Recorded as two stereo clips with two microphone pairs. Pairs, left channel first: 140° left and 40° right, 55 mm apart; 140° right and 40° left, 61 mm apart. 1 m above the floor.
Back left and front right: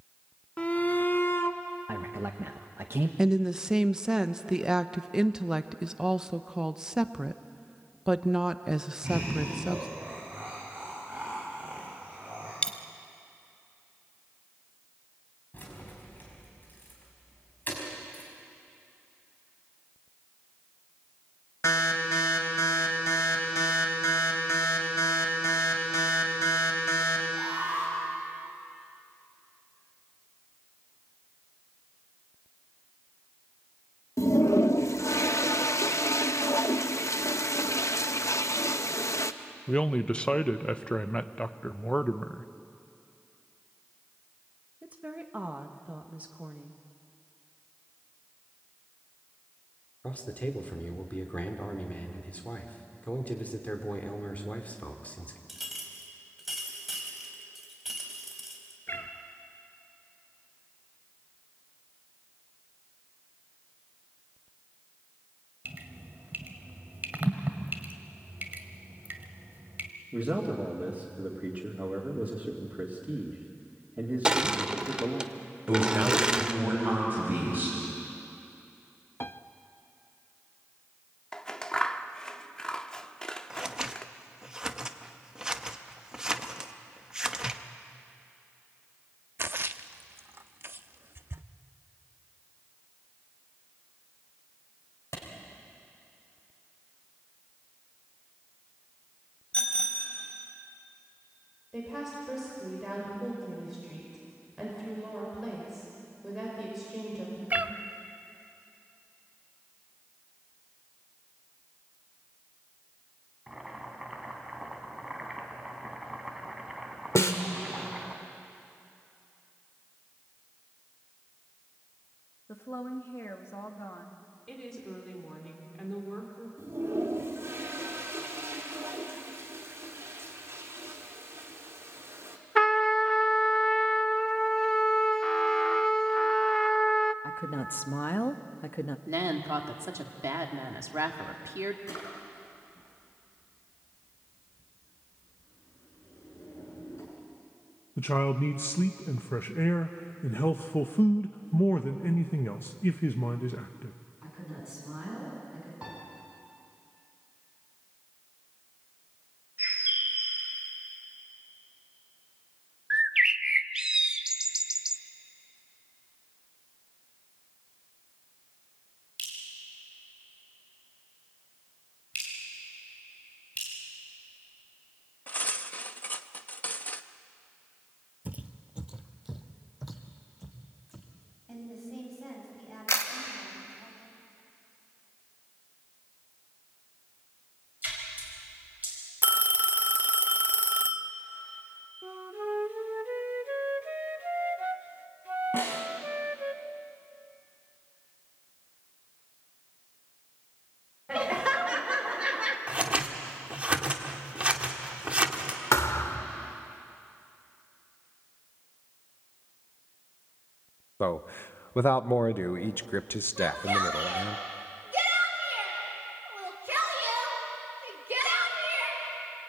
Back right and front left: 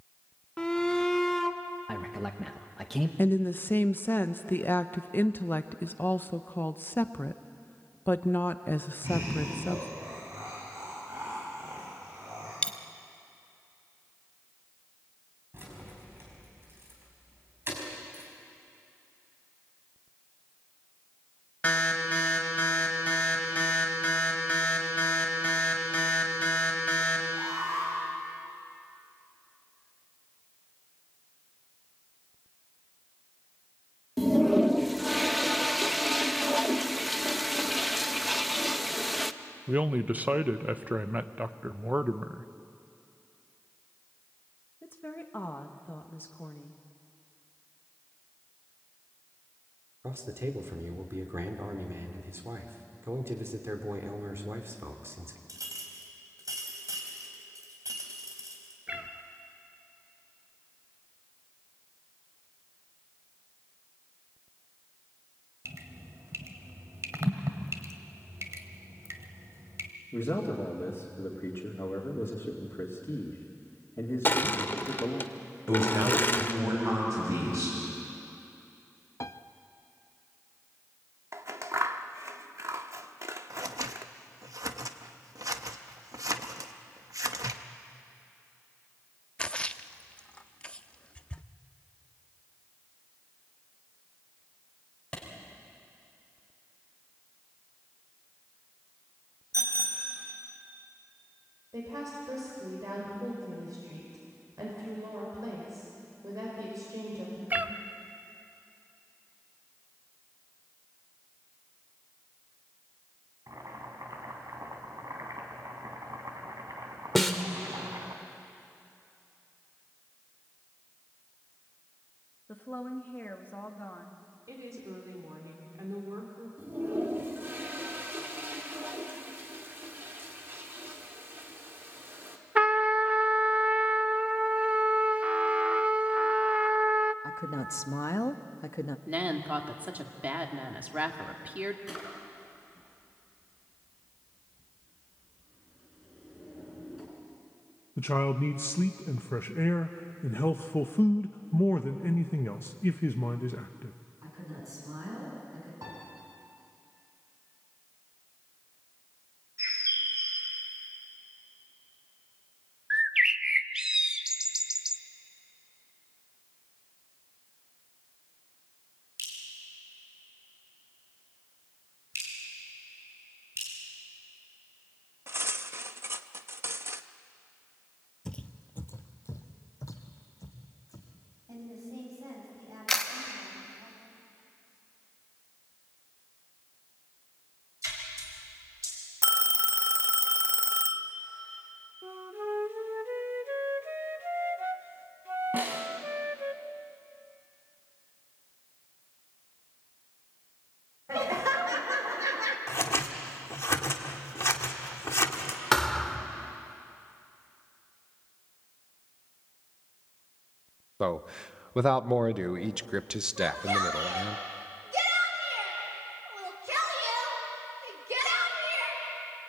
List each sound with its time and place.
0.6 s a shout: 170° left, 0.8 m; by 1.6 s 135° left, 1.2 m
1.9 s a man speaking: 50° right, 1.0 m
3.2 s a woman speaking: 110° right, 0.7 m
9.0 s laughter: 20° left, 7 m
12.6 s a dropped coin: straight behind, 0.9 m
15.5 s keys jangling: 85° left, 5.5 m
21.6 s an alarm: 155° left, 5 m
27.4 s an alarm: 15° left, 7 m
34.2 s a toilet flushing: 130° left, 0.6 m
39.7 s a man speaking: 80° left, 0.8 m
44.8 s a woman speaking: 95° right, 1.2 m
50.0 s a man speaking: 80° left, 2.5 m
55.5 s a clink: 45° left, 3.5 m
58.9 s a cat meowing: 100° left, 1.8 m
65.7 s dripping: 10° left, 1.6 m
70.1 s a man speaking: 105° right, 2.5 m
74.2 s crushing: 105° right, 0.8 m
75.7 s a man speaking: 15° left, 7 m
79.2 s a piano: 175° right, 0.8 m
81.3 s scissors: 65° left, 0.9 m
83.5 s scissors: 35° left, 1.0 m
89.4 s a splash: 70° right, 0.7 m
95.1 s a clap: 145° left, 4.5 m
99.5 s a bicycle bell: 70° left, 4 m
101.7 s a woman speaking: 45° left, 4.5 m
107.5 s a cat meowing: 5° right, 0.9 m
113.5 s boiling: 45° left, 3 m
117.2 s a snare drum: 135° left, 2 m
122.5 s a woman speaking: 165° left, 1.9 m
124.5 s a woman speaking: 60° left, 3.5 m
126.6 s a toilet flushing: 10° right, 2.5 m
132.6 s a trumpet: 75° left, 0.6 m
137.2 s a woman speaking: 170° right, 0.9 m
139.1 s a woman speaking: 20° right, 1.8 m
141.9 s a drawer: 125° left, 5 m
148.0 s a man speaking: straight behind, 0.7 m
154.2 s a woman speaking: 35° left, 10 m
155.8 s a piano: 30° left, 7.5 m
159.6 s a bird: 10° left, 3.5 m
162.9 s a bird: 10° right, 0.6 m
169.2 s dripping: 80° left, 5.5 m
175.3 s cutlery clinking: 80° left, 0.7 m
178.2 s footsteps: 70° right, 1.2 m; by 181.1 s 135° right, 4 m
181.5 s a woman speaking: 50° left, 7.5 m
182.9 s a camera shutter: 140° left, 1.9 m
187.8 s a splash: 15° left, 6 m
189.2 s a phone ringing: 5° left, 0.6 m
192.0 s a flute: straight ahead, 0.8 m
195.5 s a snare drum: 95° left, 3 m
201.1 s laughter: 25° left, 1.7 m
202.7 s scissors: 105° right, 1.4 m
205.7 s a thud: 140° left, 1.1 m
211.0 s a man speaking: 110° left, 0.5 m
213.4 s a shout: 5° left, 4 m